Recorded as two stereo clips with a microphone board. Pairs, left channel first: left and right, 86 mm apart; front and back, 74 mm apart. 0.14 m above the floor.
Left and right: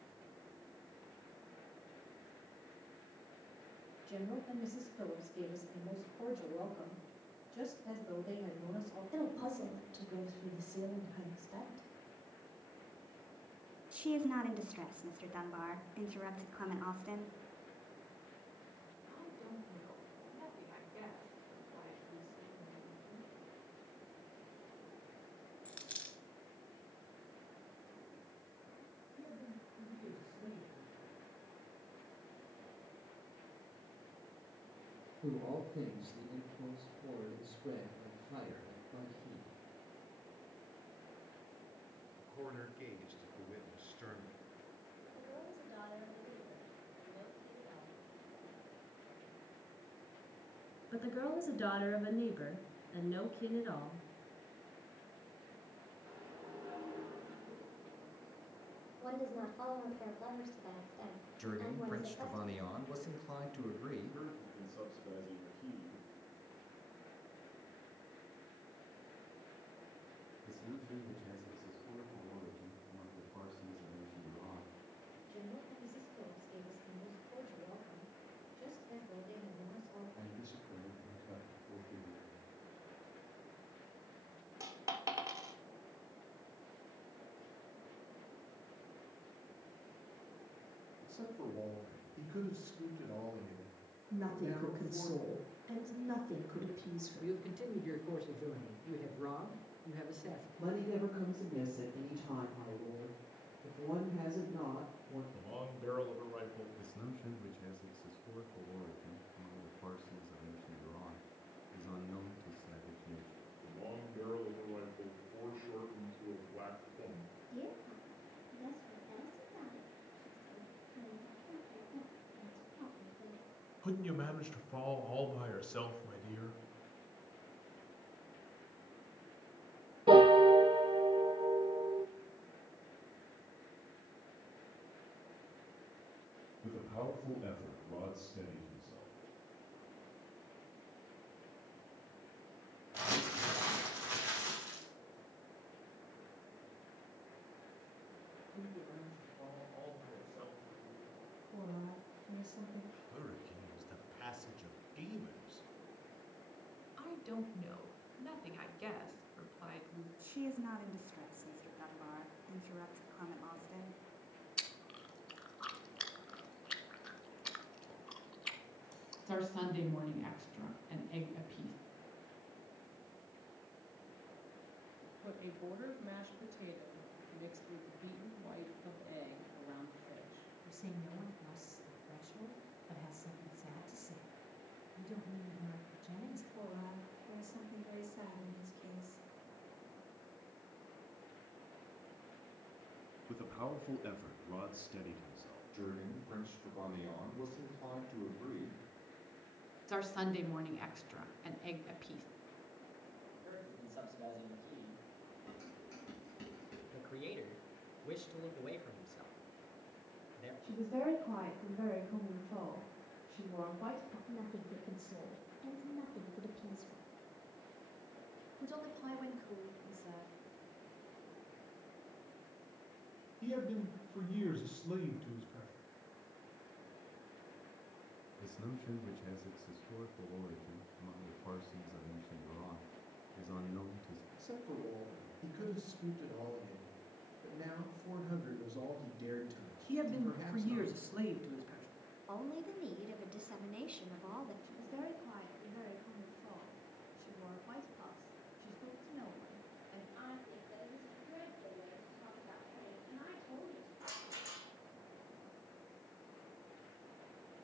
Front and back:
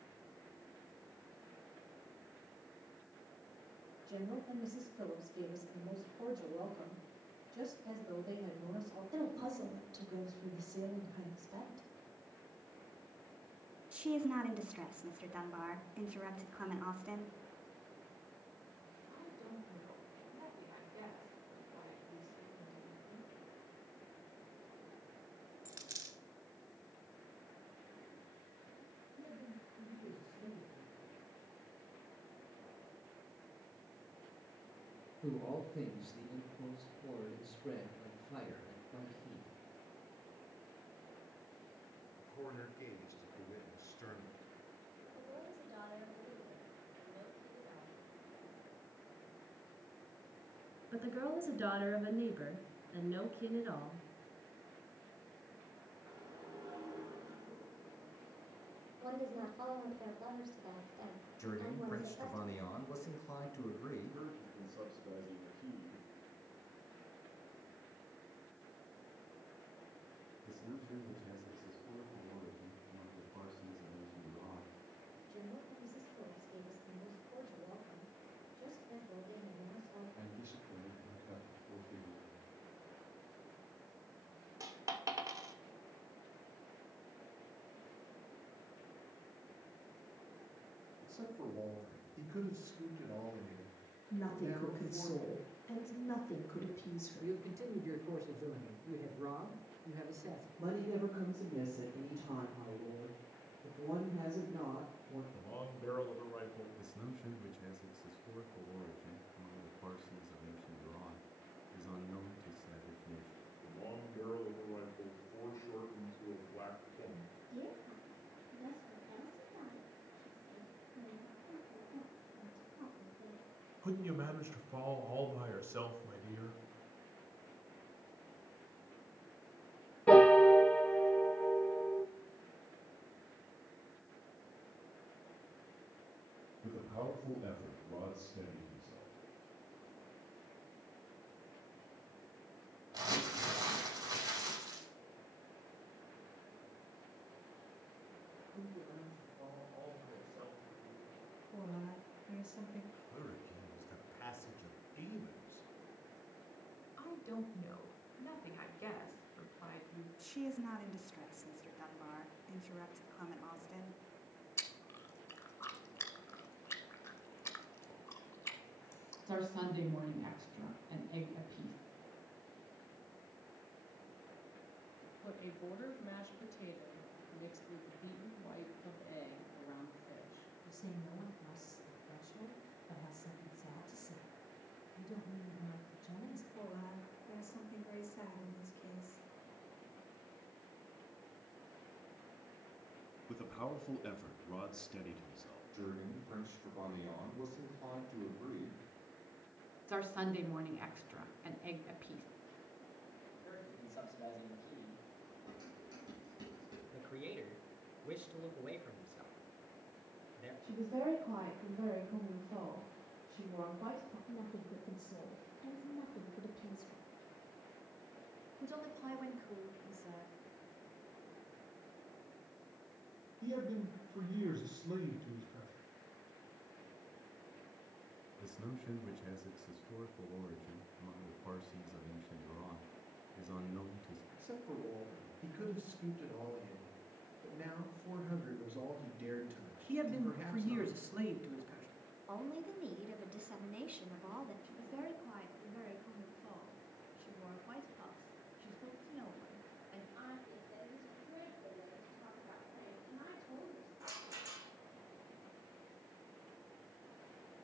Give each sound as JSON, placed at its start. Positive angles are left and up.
{"t": 4.1, "sound": "a woman speaking", "azimuth_deg": -175, "distance_m": 7.0}
{"t": 9.1, "sound": "a woman speaking", "azimuth_deg": -160, "distance_m": 6.0}
{"t": 13.9, "sound": "a woman speaking", "azimuth_deg": -145, "distance_m": 1.2}
{"t": 19.1, "sound": "a woman speaking", "azimuth_deg": -165, "distance_m": 6.0}
{"t": 25.6, "sound": "a dropped coin", "azimuth_deg": 160, "distance_m": 1.1}
{"t": 29.1, "sound": "a man speaking", "azimuth_deg": 175, "distance_m": 4.5}
{"t": 35.2, "sound": "a man speaking", "azimuth_deg": -80, "distance_m": 2.5}
{"t": 42.2, "sound": "a man speaking", "azimuth_deg": -25, "distance_m": 2.0}
{"t": 45.0, "sound": "a woman speaking", "azimuth_deg": -150, "distance_m": 5.0}
{"t": 50.9, "sound": "a woman speaking", "azimuth_deg": 150, "distance_m": 1.8}
{"t": 56.0, "sound": "a whoosh", "azimuth_deg": -155, "distance_m": 5.0}
{"t": 59.0, "sound": "a woman speaking", "azimuth_deg": 170, "distance_m": 7.0}
{"t": 61.4, "sound": "a man speaking", "azimuth_deg": 0, "distance_m": 1.6}
{"t": 64.0, "sound": "a man speaking", "azimuth_deg": 175, "distance_m": 6.0}
{"t": 70.4, "sound": "a man speaking", "azimuth_deg": -175, "distance_m": 5.5}
{"t": 75.3, "sound": "a woman speaking", "azimuth_deg": -165, "distance_m": 5.0}
{"t": 80.1, "sound": "a man speaking", "azimuth_deg": -135, "distance_m": 3.5}
{"t": 84.6, "sound": "a dropped coin", "azimuth_deg": -140, "distance_m": 0.9}
{"t": 91.0, "sound": "a man speaking", "azimuth_deg": -145, "distance_m": 3.5}
{"t": 94.1, "sound": "a woman speaking", "azimuth_deg": -40, "distance_m": 2.5}
{"t": 97.2, "sound": "a man speaking", "azimuth_deg": -170, "distance_m": 1.7}
{"t": 100.6, "sound": "a woman speaking", "azimuth_deg": -165, "distance_m": 4.0}
{"t": 105.3, "sound": "a man speaking", "azimuth_deg": 5, "distance_m": 1.5}
{"t": 106.8, "sound": "a man speaking", "azimuth_deg": 130, "distance_m": 1.1}
{"t": 113.6, "sound": "a man speaking", "azimuth_deg": -30, "distance_m": 3.0}
{"t": 117.5, "sound": "a woman speaking", "azimuth_deg": 175, "distance_m": 6.0}
{"t": 123.8, "sound": "a man speaking", "azimuth_deg": 160, "distance_m": 1.4}
{"t": 130.1, "sound": "a piano", "azimuth_deg": -75, "distance_m": 0.6}
{"t": 136.6, "sound": "a man speaking", "azimuth_deg": 180, "distance_m": 3.5}
{"t": 142.9, "sound": "crumpling", "azimuth_deg": -160, "distance_m": 6.5}
{"t": 148.5, "sound": "a man speaking", "azimuth_deg": -170, "distance_m": 5.5}
{"t": 151.5, "sound": "a woman speaking", "azimuth_deg": -110, "distance_m": 2.5}
{"t": 152.9, "sound": "a man speaking", "azimuth_deg": -15, "distance_m": 1.8}
{"t": 157.0, "sound": "a woman speaking", "azimuth_deg": 0, "distance_m": 1.8}
{"t": 160.2, "sound": "a woman speaking", "azimuth_deg": -95, "distance_m": 1.1}
{"t": 164.6, "sound": "chewing", "azimuth_deg": 15, "distance_m": 1.2}
{"t": 169.3, "sound": "a woman speaking", "azimuth_deg": 180, "distance_m": 4.0}
{"t": 175.2, "sound": "a woman speaking", "azimuth_deg": -40, "distance_m": 1.9}
{"t": 180.7, "sound": "a woman speaking", "azimuth_deg": -5, "distance_m": 2.5}
{"t": 186.6, "sound": "a woman speaking", "azimuth_deg": -45, "distance_m": 3.0}
{"t": 193.3, "sound": "a man speaking", "azimuth_deg": -70, "distance_m": 1.1}
{"t": 195.7, "sound": "a man speaking", "azimuth_deg": -155, "distance_m": 3.5}
{"t": 199.9, "sound": "a woman speaking", "azimuth_deg": 175, "distance_m": 1.1}
{"t": 203.3, "sound": "a man speaking", "azimuth_deg": -35, "distance_m": 3.5}
{"t": 205.5, "sound": "dishes clattering", "azimuth_deg": -170, "distance_m": 6.0}
{"t": 206.9, "sound": "a man speaking", "azimuth_deg": 165, "distance_m": 1.1}
{"t": 210.6, "sound": "a woman speaking", "azimuth_deg": -170, "distance_m": 5.0}
{"t": 214.3, "sound": "a woman speaking", "azimuth_deg": 10, "distance_m": 3.0}
{"t": 218.6, "sound": "a woman speaking", "azimuth_deg": -145, "distance_m": 1.9}
{"t": 223.4, "sound": "a man speaking", "azimuth_deg": 170, "distance_m": 4.5}
{"t": 228.4, "sound": "a man speaking", "azimuth_deg": 130, "distance_m": 1.0}
{"t": 234.3, "sound": "a man speaking", "azimuth_deg": -120, "distance_m": 2.5}
{"t": 239.9, "sound": "a man speaking", "azimuth_deg": -140, "distance_m": 1.4}
{"t": 242.3, "sound": "a woman speaking", "azimuth_deg": -145, "distance_m": 1.1}
{"t": 244.6, "sound": "a woman speaking", "azimuth_deg": -130, "distance_m": 2.0}
{"t": 250.2, "sound": "a woman speaking", "azimuth_deg": -155, "distance_m": 5.5}
{"t": 254.0, "sound": "a rattle", "azimuth_deg": -145, "distance_m": 4.0}